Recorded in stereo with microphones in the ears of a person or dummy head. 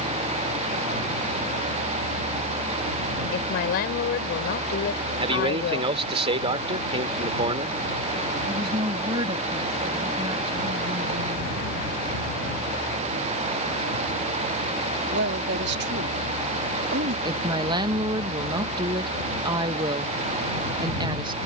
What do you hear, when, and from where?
3.3 s a woman speaking: 55° left (ahead or behind)
5.2 s a man speaking: 30° right (ahead or behind)
8.5 s a woman speaking: 25° right (ahead or behind)
15.1 s a woman speaking: 60° right (ahead or behind)
17.2 s a woman speaking: 25° right (ahead or behind)